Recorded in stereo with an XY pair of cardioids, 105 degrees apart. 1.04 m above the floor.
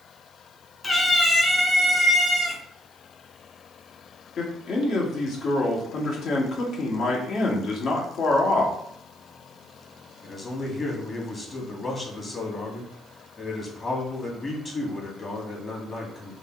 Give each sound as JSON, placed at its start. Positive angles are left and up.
{"t": 0.8, "sound": "a cat meowing", "azimuth_deg": 20, "distance_m": 1.5}
{"t": 4.4, "sound": "a man speaking", "azimuth_deg": 60, "distance_m": 1.3}
{"t": 10.2, "sound": "a man speaking", "azimuth_deg": 30, "distance_m": 1.8}